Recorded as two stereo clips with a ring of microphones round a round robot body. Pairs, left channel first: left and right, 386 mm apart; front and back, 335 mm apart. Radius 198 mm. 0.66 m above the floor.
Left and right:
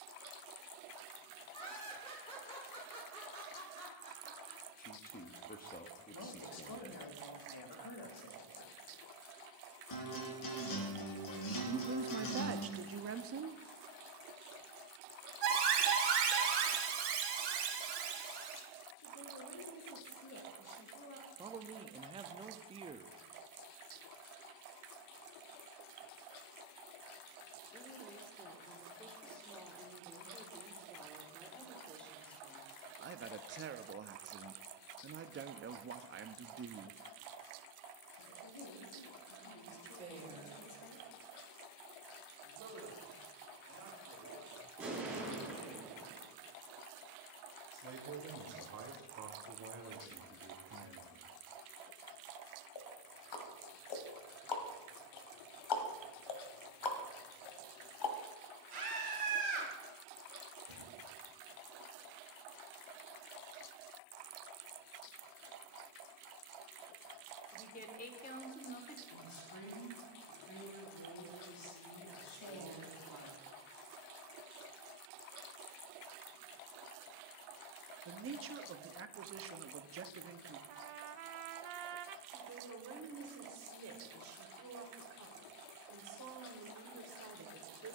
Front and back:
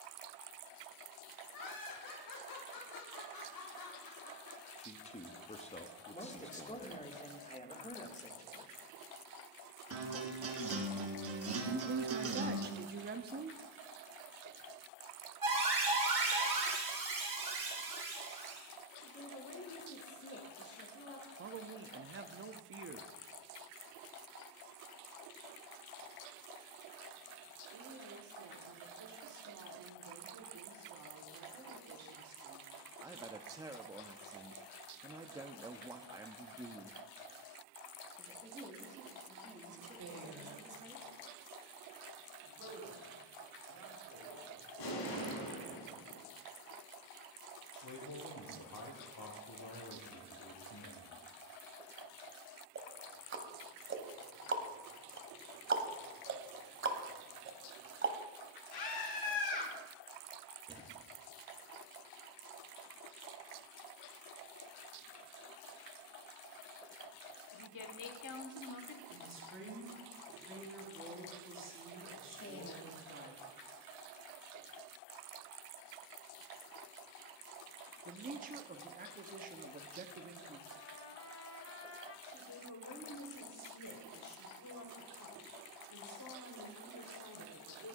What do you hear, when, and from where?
1.5 s laughter: 15° left, 1.7 m
4.8 s a man speaking: 50° left, 0.8 m
6.1 s a man speaking: 65° left, 2 m
9.9 s a guitar: 135° left, 3 m
11.7 s a woman speaking: 130° right, 0.8 m
15.4 s an alarm: 105° right, 4.5 m
19.0 s a woman speaking: 45° left, 2.5 m
21.4 s a man speaking: 160° right, 0.8 m
27.7 s a woman speaking: 175° left, 2 m
33.0 s a man speaking: 110° right, 0.6 m
38.2 s a woman speaking: 110° left, 3.5 m
40.0 s a woman speaking: 165° right, 3 m
42.4 s a man speaking: 145° right, 4 m
44.8 s an explosion: 5° right, 4 m
47.7 s a man speaking: 35° right, 2.5 m
52.8 s ticking: 125° left, 1.6 m
58.7 s a scream: 20° right, 4 m
60.7 s a thud: 105° left, 4 m
67.5 s a woman speaking: 20° left, 2 m
69.1 s a woman speaking: 130° left, 5.5 m
72.4 s a woman speaking: 50° left, 3.5 m
78.0 s a man speaking: 125° right, 1.0 m
80.7 s a trumpet: 55° right, 0.5 m
82.3 s a woman speaking: 45° right, 3 m